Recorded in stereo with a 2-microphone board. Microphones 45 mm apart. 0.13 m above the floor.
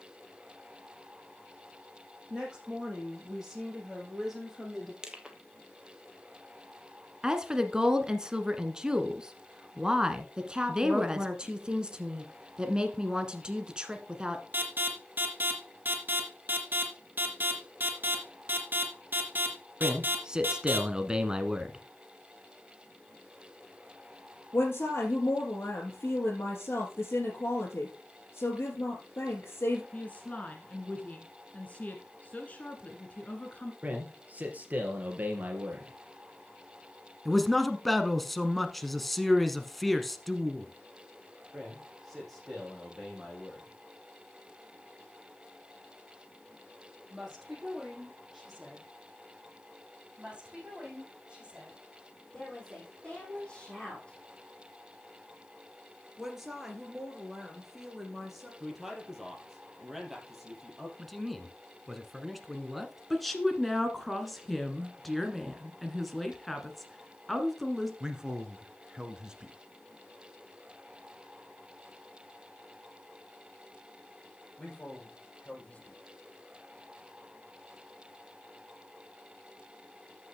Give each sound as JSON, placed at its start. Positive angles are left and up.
{"t": 2.3, "sound": "a woman speaking", "side_deg": -15, "distance_m": 6.0}
{"t": 5.0, "sound": "crushing", "side_deg": -15, "distance_m": 1.3}
{"t": 7.2, "sound": "a woman speaking", "side_deg": -15, "distance_m": 1.2}
{"t": 10.4, "sound": "a woman speaking", "side_deg": -20, "distance_m": 1.6}
{"t": 14.5, "sound": "an alarm", "side_deg": -50, "distance_m": 2.5}
{"t": 19.8, "sound": "a man speaking", "side_deg": -20, "distance_m": 1.1}
{"t": 24.5, "sound": "a woman speaking", "side_deg": 60, "distance_m": 2.5}
{"t": 29.9, "sound": "a woman speaking", "side_deg": 35, "distance_m": 1.8}
{"t": 33.8, "sound": "a man speaking", "side_deg": -35, "distance_m": 3.0}
{"t": 37.2, "sound": "a man speaking", "side_deg": 0, "distance_m": 1.1}
{"t": 41.5, "sound": "a man speaking", "side_deg": 0, "distance_m": 6.5}
{"t": 47.1, "sound": "a woman speaking", "side_deg": -5, "distance_m": 6.0}
{"t": 50.2, "sound": "a woman speaking", "side_deg": -20, "distance_m": 8.0}
{"t": 52.3, "sound": "a woman speaking", "side_deg": 15, "distance_m": 6.5}
{"t": 56.2, "sound": "a woman speaking", "side_deg": -5, "distance_m": 2.5}
{"t": 58.6, "sound": "a man speaking", "side_deg": -5, "distance_m": 3.5}
{"t": 61.0, "sound": "a man speaking", "side_deg": 0, "distance_m": 1.3}
{"t": 63.1, "sound": "a woman speaking", "side_deg": 0, "distance_m": 1.7}
{"t": 68.0, "sound": "a man speaking", "side_deg": -15, "distance_m": 1.5}
{"t": 74.6, "sound": "a man speaking", "side_deg": 30, "distance_m": 5.5}